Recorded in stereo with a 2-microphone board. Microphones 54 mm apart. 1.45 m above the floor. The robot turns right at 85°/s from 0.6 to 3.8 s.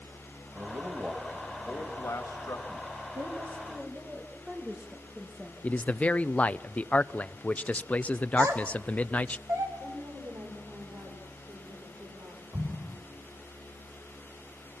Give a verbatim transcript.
In a little while, a cold blast struck me. Almost a thunderstruck himself. It is the very light of the arc lamp which displaces the darkness of the midnight sh-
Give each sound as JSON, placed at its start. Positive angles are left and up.
{"t": 0.6, "sound": "a man speaking", "azimuth_deg": -55, "distance_m": 1.9}
{"t": 3.1, "sound": "a woman speaking", "azimuth_deg": -75, "distance_m": 1.8}
{"t": 5.6, "sound": "a man speaking", "side_deg": 25, "distance_m": 0.5}
{"t": 8.4, "sound": "a child speaking", "side_deg": -80, "distance_m": 3.0}
{"t": 9.8, "sound": "a woman speaking", "side_deg": -85, "distance_m": 4.0}
{"t": 12.5, "sound": "an explosion", "side_deg": -85, "distance_m": 6.0}